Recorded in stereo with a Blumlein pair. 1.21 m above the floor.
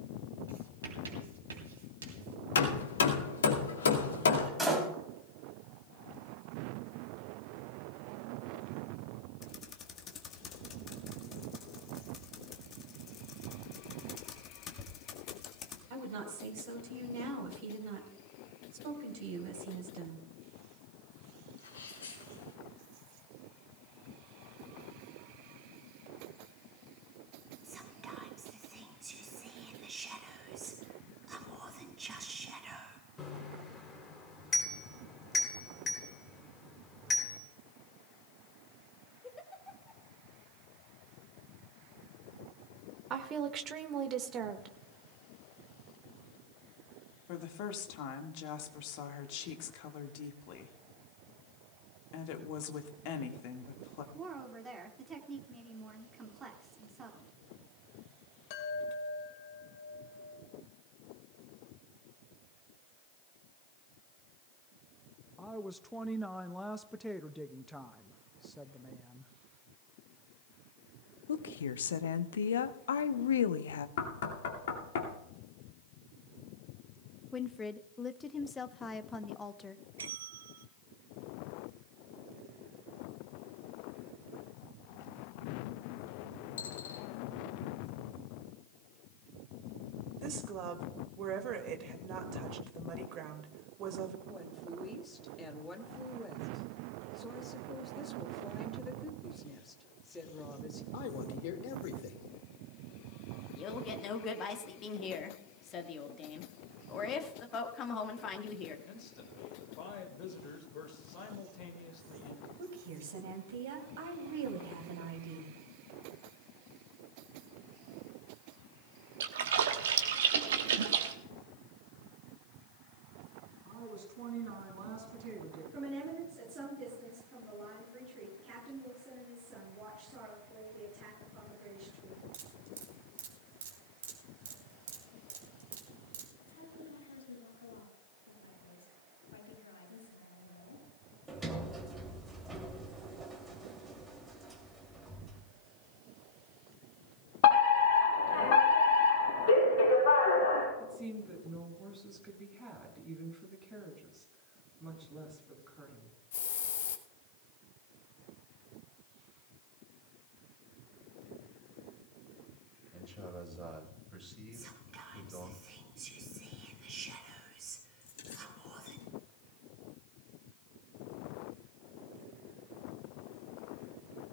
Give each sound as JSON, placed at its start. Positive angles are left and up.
{"t": 0.5, "sound": "writing", "azimuth_deg": -65, "distance_m": 3.0}
{"t": 2.5, "sound": "hammering", "azimuth_deg": 65, "distance_m": 2.0}
{"t": 4.6, "sound": "a door slam", "azimuth_deg": 0, "distance_m": 6.0}
{"t": 9.4, "sound": "typing on a keyboard", "azimuth_deg": 30, "distance_m": 1.7}
{"t": 15.9, "sound": "a woman speaking", "azimuth_deg": -45, "distance_m": 4.0}
{"t": 21.6, "sound": "a sneeze", "azimuth_deg": 65, "distance_m": 6.0}
{"t": 27.6, "sound": "whispering", "azimuth_deg": -15, "distance_m": 1.2}
{"t": 33.2, "sound": "a bicycle bell", "azimuth_deg": 15, "distance_m": 3.0}
{"t": 39.2, "sound": "a giggle", "azimuth_deg": 10, "distance_m": 1.4}
{"t": 43.1, "sound": "a woman speaking", "azimuth_deg": -30, "distance_m": 1.7}
{"t": 47.3, "sound": "a woman speaking", "azimuth_deg": 45, "distance_m": 1.8}
{"t": 54.1, "sound": "a woman speaking", "azimuth_deg": -20, "distance_m": 2.0}
{"t": 58.5, "sound": "a chime", "azimuth_deg": 45, "distance_m": 1.7}
{"t": 65.4, "sound": "a woman speaking", "azimuth_deg": 0, "distance_m": 0.6}
{"t": 71.3, "sound": "a woman speaking", "azimuth_deg": 65, "distance_m": 0.9}
{"t": 74.0, "sound": "knocking", "azimuth_deg": 55, "distance_m": 2.0}
{"t": 77.3, "sound": "a woman speaking", "azimuth_deg": 15, "distance_m": 0.9}
{"t": 80.0, "sound": "a bell", "azimuth_deg": -65, "distance_m": 0.7}
{"t": 86.6, "sound": "a dropped coin", "azimuth_deg": 65, "distance_m": 3.0}
{"t": 90.2, "sound": "a woman speaking", "azimuth_deg": -35, "distance_m": 2.0}
{"t": 94.3, "sound": "a woman speaking", "azimuth_deg": 10, "distance_m": 2.0}
{"t": 100.9, "sound": "a man speaking", "azimuth_deg": 50, "distance_m": 2.0}
{"t": 103.6, "sound": "a man speaking", "azimuth_deg": 30, "distance_m": 1.6}
{"t": 108.9, "sound": "a man speaking", "azimuth_deg": 40, "distance_m": 3.5}
{"t": 112.6, "sound": "a woman speaking", "azimuth_deg": -55, "distance_m": 4.0}
{"t": 119.2, "sound": "a splash", "azimuth_deg": -60, "distance_m": 1.2}
{"t": 123.7, "sound": "a woman speaking", "azimuth_deg": -55, "distance_m": 6.0}
{"t": 125.7, "sound": "a woman speaking", "azimuth_deg": -25, "distance_m": 8.5}
{"t": 132.3, "sound": "dripping", "azimuth_deg": -55, "distance_m": 3.0}
{"t": 136.4, "sound": "a woman speaking", "azimuth_deg": 65, "distance_m": 7.5}
{"t": 141.3, "sound": "a sliding door", "azimuth_deg": -15, "distance_m": 2.5}
{"t": 147.4, "sound": "a fire alarm", "azimuth_deg": 55, "distance_m": 5.0}
{"t": 150.8, "sound": "a woman speaking", "azimuth_deg": -10, "distance_m": 7.0}
{"t": 156.3, "sound": "a hiss", "azimuth_deg": 60, "distance_m": 1.3}
{"t": 162.9, "sound": "a man speaking", "azimuth_deg": -10, "distance_m": 4.5}
{"t": 164.5, "sound": "whispering", "azimuth_deg": -25, "distance_m": 7.5}
{"t": 168.0, "sound": "keys jangling", "azimuth_deg": 55, "distance_m": 7.0}